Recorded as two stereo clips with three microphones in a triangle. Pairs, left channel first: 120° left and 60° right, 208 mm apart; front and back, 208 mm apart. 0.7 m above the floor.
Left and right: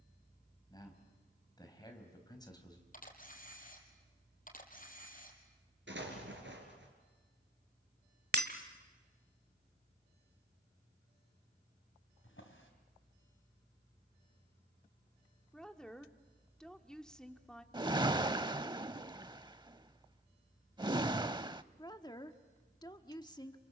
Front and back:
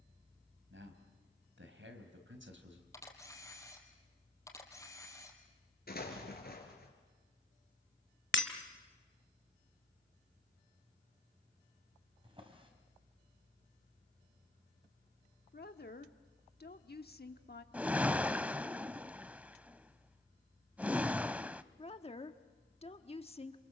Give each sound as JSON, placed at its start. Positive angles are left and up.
{"t": 0.7, "sound": "a man speaking", "azimuth_deg": -170, "distance_m": 4.0}
{"t": 2.9, "sound": "a camera shutter", "azimuth_deg": 75, "distance_m": 3.5}
{"t": 5.9, "sound": "an explosion", "azimuth_deg": -40, "distance_m": 4.0}
{"t": 8.3, "sound": "breaking glass", "azimuth_deg": -25, "distance_m": 1.6}
{"t": 12.2, "sound": "a drawer", "azimuth_deg": 115, "distance_m": 3.5}
{"t": 15.5, "sound": "a woman speaking", "azimuth_deg": 35, "distance_m": 1.2}
{"t": 17.7, "sound": "a whoosh", "azimuth_deg": -105, "distance_m": 0.5}
{"t": 21.8, "sound": "a woman speaking", "azimuth_deg": 55, "distance_m": 1.2}